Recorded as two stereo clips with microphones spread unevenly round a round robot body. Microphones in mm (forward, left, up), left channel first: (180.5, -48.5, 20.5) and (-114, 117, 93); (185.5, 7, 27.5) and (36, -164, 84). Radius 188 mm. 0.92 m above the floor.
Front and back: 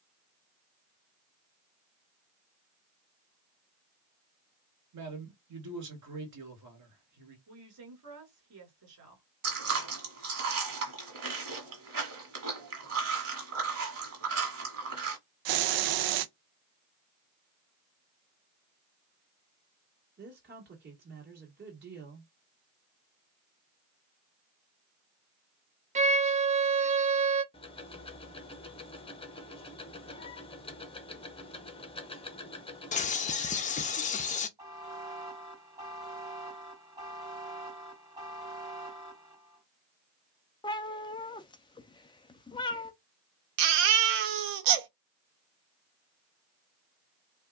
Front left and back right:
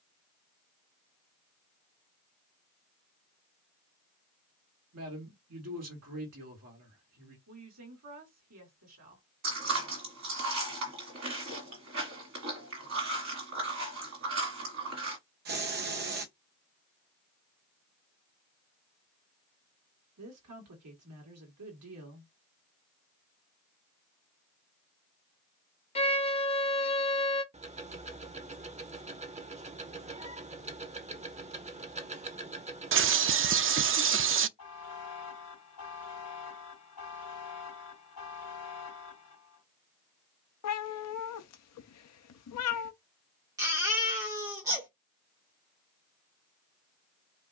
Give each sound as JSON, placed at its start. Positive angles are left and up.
{"t": 4.9, "sound": "a man speaking", "azimuth_deg": -165, "distance_m": 2.5}
{"t": 7.5, "sound": "a woman speaking", "azimuth_deg": -160, "distance_m": 2.5}
{"t": 9.4, "sound": "chewing", "azimuth_deg": -165, "distance_m": 1.7}
{"t": 15.4, "sound": "a hiss", "azimuth_deg": 175, "distance_m": 0.6}
{"t": 20.2, "sound": "a woman speaking", "azimuth_deg": -145, "distance_m": 2.5}
{"t": 25.9, "sound": "a violin", "azimuth_deg": 75, "distance_m": 0.7}
{"t": 27.5, "sound": "ticking", "azimuth_deg": -65, "distance_m": 0.9}
{"t": 32.9, "sound": "a bird", "azimuth_deg": -90, "distance_m": 0.6}
{"t": 34.6, "sound": "a buzzer", "azimuth_deg": 75, "distance_m": 2.0}
{"t": 40.6, "sound": "a cat meowing", "azimuth_deg": 50, "distance_m": 0.6}
{"t": 43.6, "sound": "a baby crying", "azimuth_deg": 145, "distance_m": 1.0}